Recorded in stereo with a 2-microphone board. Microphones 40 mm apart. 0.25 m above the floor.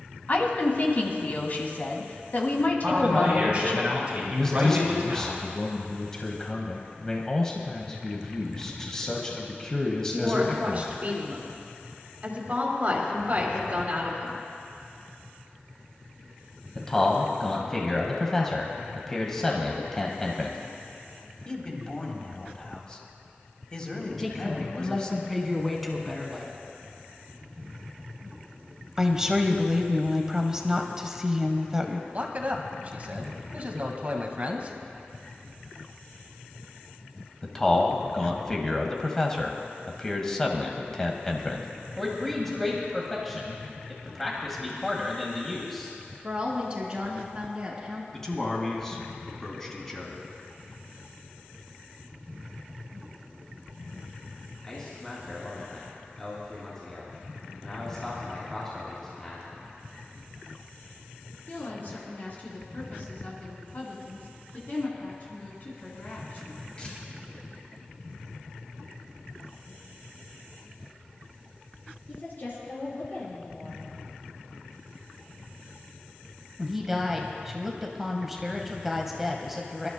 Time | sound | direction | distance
0.3 | a woman speaking | 45° left (ahead or behind) | 1.8 m
2.8 | a man speaking | 30° right (ahead or behind) | 4 m
4.4 | a man speaking | 20° left (ahead or behind) | 1.2 m
10.1 | a woman speaking | 35° right (ahead or behind) | 2.5 m
16.8 | a man speaking | 15° left (ahead or behind) | 1.2 m
21.4 | a man speaking | 25° left (ahead or behind) | 1.8 m
24.2 | a man speaking | centre (ahead or behind) | 1.8 m
29.0 | a woman speaking | 15° right (ahead or behind) | 1.0 m
32.1 | a man speaking | 40° right (ahead or behind) | 1.3 m
37.4 | a man speaking | 15° left (ahead or behind) | 1.3 m
42.0 | a man speaking | 5° left (ahead or behind) | 1.5 m
46.2 | a woman speaking | 25° right (ahead or behind) | 2.5 m
48.1 | a man speaking | 10° left (ahead or behind) | 2 m
54.6 | a man speaking | 15° left (ahead or behind) | 2.5 m
61.5 | a woman speaking | 45° left (ahead or behind) | 3 m
66.8 | tearing paper | 25° left (ahead or behind) | 3.5 m
72.1 | a woman speaking | 55° left (ahead or behind) | 4 m
76.6 | a woman speaking | 5° right (ahead or behind) | 1.1 m